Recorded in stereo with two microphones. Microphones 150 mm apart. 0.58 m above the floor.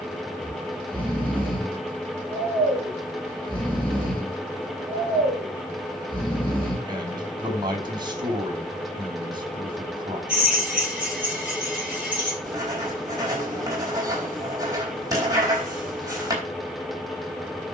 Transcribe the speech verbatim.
And the mighty sword ends with a crash.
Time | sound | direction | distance
0.4 | snoring | 35° right (ahead or behind) | 6 m
6.9 | a man speaking | 30° right (ahead or behind) | 3.5 m
10.3 | a drill | 5° right (ahead or behind) | 7.5 m
12.4 | writing | 25° right (ahead or behind) | 4 m